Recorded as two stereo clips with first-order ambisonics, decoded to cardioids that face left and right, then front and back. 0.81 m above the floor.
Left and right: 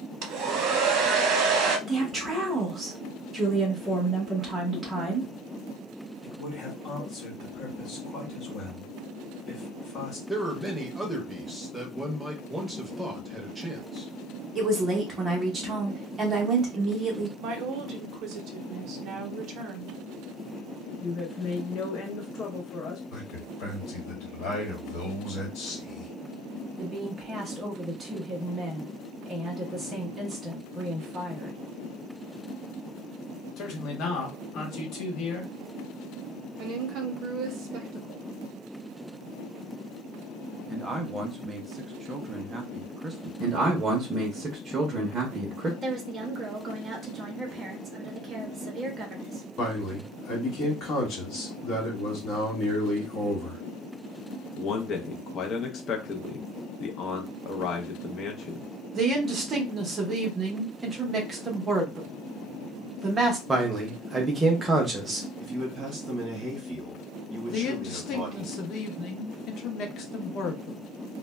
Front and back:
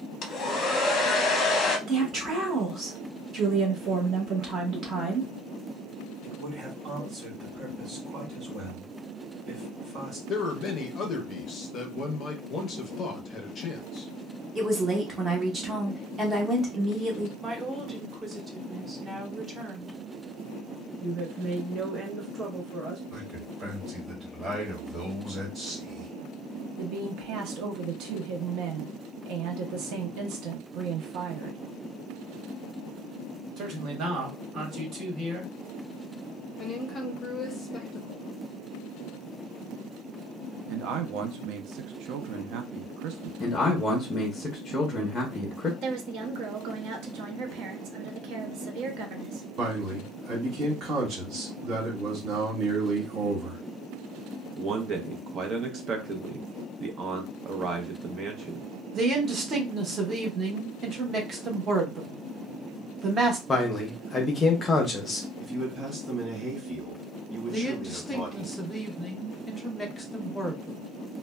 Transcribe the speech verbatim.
They have trowels, Julia informed them from time to time. It would have answered the purpose quite as well, if fast... There are many other beasts that one might once have thought had a chance. It was late when I reached home, and I went immediately... My old inquisitiveness now returned. You have made no end of trouble for us. I could fancy the delight of those at sea. The beam passed over the two hidden men, and at the same instant, Brian fired. Certainly not. Aren't you two here? An incongruous spectacle. And I once made six children happy at Christmas. And I once made six children happy at Christmas. There was the young girl going out to join her parents under the care of a severe governess. Finally, I became conscious that it was now nearly over. One day, quite unexpectedly, the aunt arrived at the mansion. The indistinctness of evening intermixed and blurred them. The mask. Finally, I became conscious. If you had passed them in a hayfield, you would surely have thought. The indistinctness of evening intermixed and blurred them.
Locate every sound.
0.2 s a hair dryer: 55° right, 0.6 m
1.9 s a woman speaking: 160° right, 1.0 m
6.2 s a man speaking: 130° left, 1.3 m
10.3 s a man speaking: 10° right, 0.6 m
14.6 s a woman speaking: 125° right, 0.8 m
17.4 s a woman speaking: 105° right, 0.7 m
21.0 s a woman speaking: 115° left, 0.6 m
23.1 s a man speaking: 115° left, 1.4 m
26.8 s a woman speaking: 175° right, 0.6 m
33.6 s a man speaking: 125° left, 1.2 m
36.6 s a woman speaking: 60° right, 0.7 m
40.7 s a man speaking: 165° right, 0.5 m
43.4 s a man speaking: 50° right, 0.6 m
45.8 s a woman speaking: 155° right, 0.8 m
49.6 s a man speaking: 135° left, 1.3 m
54.6 s a man speaking: 135° left, 0.5 m
58.9 s a man speaking: 140° right, 0.8 m
63.5 s a man speaking: 45° right, 0.6 m
65.4 s a man speaking: 105° right, 1.2 m
67.5 s a man speaking: 80° left, 0.6 m